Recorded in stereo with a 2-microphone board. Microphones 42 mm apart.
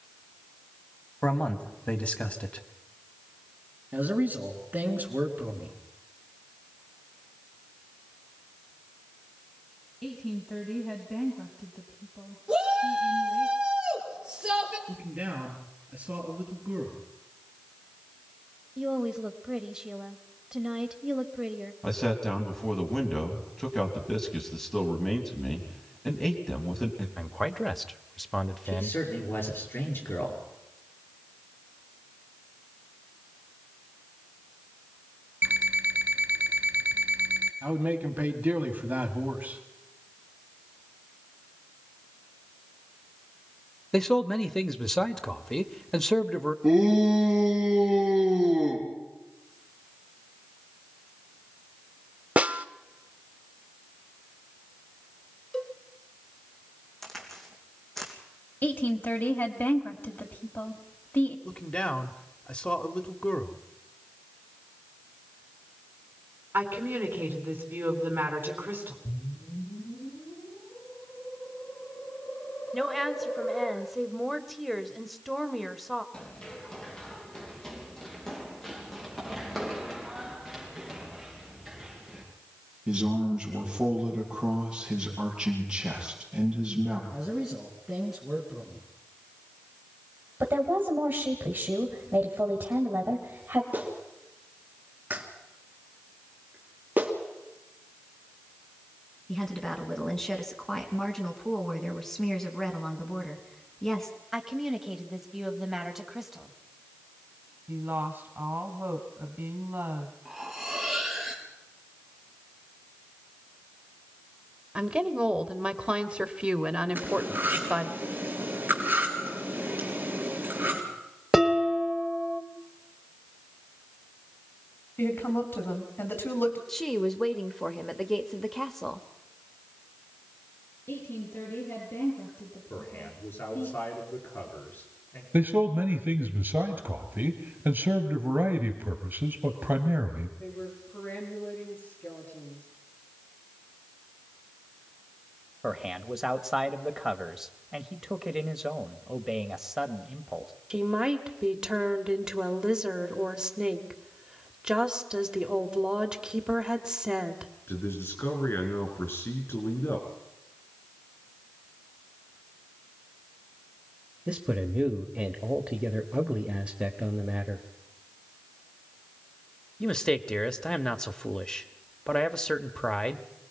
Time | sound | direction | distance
1.2 | a man speaking | 35° left (ahead or behind) | 1.8 m
3.9 | a man speaking | 45° right (ahead or behind) | 3.5 m
10.0 | a woman speaking | 5° left (ahead or behind) | 2 m
12.5 | a shout | 15° right (ahead or behind) | 6.5 m
14.9 | a man speaking | 35° right (ahead or behind) | 5.5 m
18.8 | a woman speaking | 15° right (ahead or behind) | 1.7 m
21.8 | a man speaking | 15° left (ahead or behind) | 3 m
27.2 | a man speaking | 5° left (ahead or behind) | 0.9 m
28.6 | a man speaking | 65° left (ahead or behind) | 5 m
35.4 | an alarm clock | 50° right (ahead or behind) | 1.3 m
37.6 | a man speaking | 45° right (ahead or behind) | 2 m
43.9 | a man speaking | 10° left (ahead or behind) | 0.9 m
46.6 | a shout | 5° right (ahead or behind) | 5 m
52.4 | a snare drum | 40° right (ahead or behind) | 0.6 m
55.5 | a cowbell | 20° left (ahead or behind) | 1.7 m
57.0 | a crack | 10° left (ahead or behind) | 3.5 m
58.6 | a woman speaking | 55° left (ahead or behind) | 1.7 m
61.5 | a man speaking | 30° left (ahead or behind) | 1.1 m
66.5 | a woman speaking | 60° right (ahead or behind) | 4 m
69.0 | a whoosh | 85° left | 6.5 m
72.7 | a woman speaking | centre (ahead or behind) | 1.0 m
76.1 | running footsteps | 30° left (ahead or behind) | 4 m
82.9 | a man speaking | 10° right (ahead or behind) | 6.5 m
87.1 | a man speaking | centre (ahead or behind) | 3.5 m
90.4 | a woman speaking | 55° right (ahead or behind) | 1.9 m
93.7 | a clap | 45° right (ahead or behind) | 3 m
99.3 | a woman speaking | 15° left (ahead or behind) | 3 m
104.3 | a woman speaking | 5° right (ahead or behind) | 2 m
107.7 | a woman speaking | 55° right (ahead or behind) | 1.8 m
110.2 | cutlery clinking | centre (ahead or behind) | 4.5 m
114.8 | a woman speaking | 25° right (ahead or behind) | 1.0 m
117.0 | cutlery clinking | 50° right (ahead or behind) | 3.5 m
121.3 | dishes clattering | 5° right (ahead or behind) | 1.0 m
125.0 | a woman speaking | 65° left (ahead or behind) | 3 m
126.7 | a woman speaking | 10° left (ahead or behind) | 0.9 m
130.9 | a woman speaking | 80° left | 9 m
132.7 | a man speaking | 65° left (ahead or behind) | 5.5 m
135.3 | a man speaking | 55° right (ahead or behind) | 2 m
140.4 | a woman speaking | 50° left (ahead or behind) | 7 m
145.6 | a man speaking | 10° right (ahead or behind) | 1.3 m
150.7 | a woman speaking | 20° right (ahead or behind) | 1.5 m
157.7 | a man speaking | 75° left (ahead or behind) | 4.5 m
164.3 | a man speaking | 30° right (ahead or behind) | 1.0 m
169.8 | a man speaking | 20° left (ahead or behind) | 0.9 m